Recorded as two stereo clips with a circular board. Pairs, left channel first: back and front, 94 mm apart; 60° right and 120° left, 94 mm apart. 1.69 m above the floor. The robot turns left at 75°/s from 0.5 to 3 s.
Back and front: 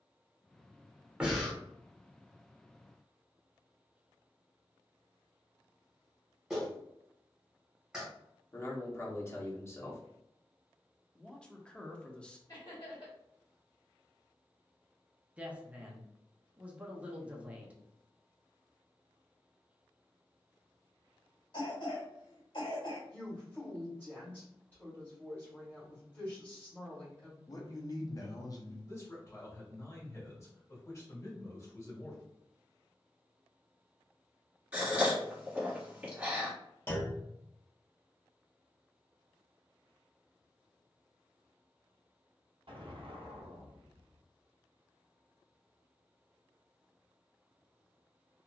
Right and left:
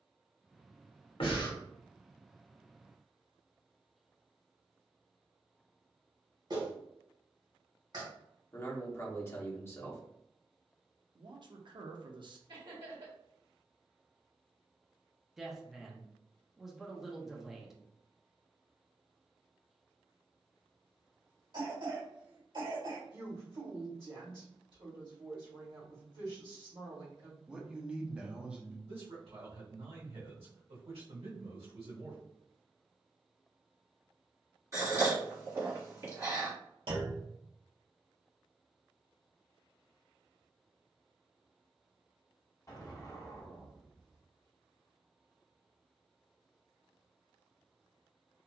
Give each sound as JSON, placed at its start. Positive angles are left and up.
{"t": 1.2, "sound": "breathing", "azimuth_deg": -80, "distance_m": 0.9}
{"t": 6.5, "sound": "a clap", "azimuth_deg": 85, "distance_m": 1.4}
{"t": 8.5, "sound": "a man speaking", "azimuth_deg": -120, "distance_m": 0.8}
{"t": 11.2, "sound": "a man speaking", "azimuth_deg": 100, "distance_m": 0.6}
{"t": 12.5, "sound": "laughter", "azimuth_deg": 145, "distance_m": 1.4}
{"t": 15.4, "sound": "a woman speaking", "azimuth_deg": 40, "distance_m": 0.6}
{"t": 21.5, "sound": "a cough", "azimuth_deg": 150, "distance_m": 1.7}
{"t": 23.1, "sound": "a woman speaking", "azimuth_deg": 105, "distance_m": 1.8}
{"t": 27.5, "sound": "a man speaking", "azimuth_deg": -170, "distance_m": 0.7}
{"t": 28.9, "sound": "a man speaking", "azimuth_deg": 125, "distance_m": 1.5}
{"t": 34.7, "sound": "a gasp", "azimuth_deg": 75, "distance_m": 1.6}
{"t": 36.9, "sound": "a clunk", "azimuth_deg": 115, "distance_m": 1.0}
{"t": 42.7, "sound": "an explosion", "azimuth_deg": -10, "distance_m": 0.7}